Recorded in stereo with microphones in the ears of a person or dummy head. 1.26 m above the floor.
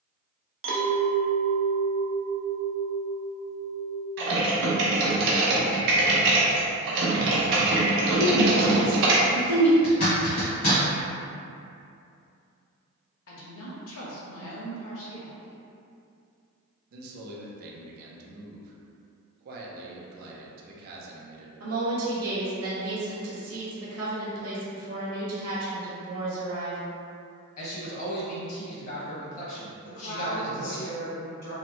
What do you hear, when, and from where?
0.6 s a clink: 60° right (ahead or behind), 0.6 m
4.2 s typing on a keyboard: 65° right (ahead or behind), 0.7 m
8.2 s a woman speaking: 55° left (ahead or behind), 1.2 m
9.8 s a zipper: 45° left (ahead or behind), 1.1 m
13.3 s a woman speaking: 75° left (ahead or behind), 1.0 m
16.9 s a man speaking: 50° right (ahead or behind), 0.6 m
21.6 s a woman speaking: 80° right, 1.0 m
27.6 s a man speaking: 45° left (ahead or behind), 1.1 m
29.9 s a woman speaking: 60° left (ahead or behind), 1.5 m